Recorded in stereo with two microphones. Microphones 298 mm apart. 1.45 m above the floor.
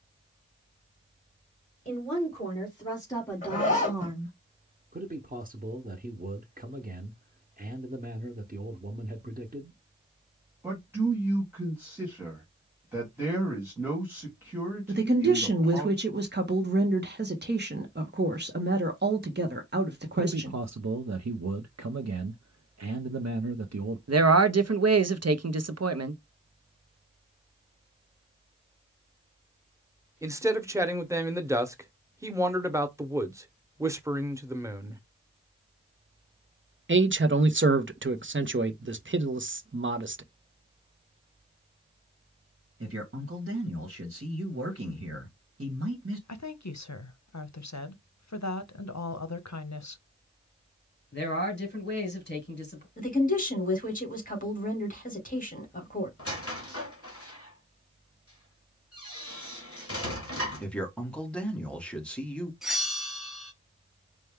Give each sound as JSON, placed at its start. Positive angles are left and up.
{"t": 1.9, "sound": "a woman speaking", "side_deg": 20, "distance_m": 2.5}
{"t": 3.4, "sound": "a zipper", "side_deg": 25, "distance_m": 2.5}
{"t": 4.9, "sound": "a man speaking", "side_deg": -30, "distance_m": 0.6}
{"t": 10.6, "sound": "a man speaking", "side_deg": -5, "distance_m": 1.8}
{"t": 14.9, "sound": "a woman speaking", "side_deg": -35, "distance_m": 0.8}
{"t": 20.1, "sound": "a man speaking", "side_deg": -60, "distance_m": 0.6}
{"t": 24.1, "sound": "a man speaking", "side_deg": -55, "distance_m": 0.6}
{"t": 30.2, "sound": "a man speaking", "side_deg": -10, "distance_m": 0.7}
{"t": 36.9, "sound": "a man speaking", "side_deg": -40, "distance_m": 0.6}
{"t": 42.8, "sound": "a man speaking", "side_deg": -45, "distance_m": 1.2}
{"t": 46.3, "sound": "a woman speaking", "side_deg": 65, "distance_m": 0.7}
{"t": 51.1, "sound": "a man speaking", "side_deg": 35, "distance_m": 2.0}
{"t": 53.0, "sound": "a woman speaking", "side_deg": 25, "distance_m": 2.0}
{"t": 56.2, "sound": "a squeak", "side_deg": 50, "distance_m": 1.3}
{"t": 60.6, "sound": "a man speaking", "side_deg": 5, "distance_m": 1.2}
{"t": 62.6, "sound": "a bell", "side_deg": 0, "distance_m": 1.0}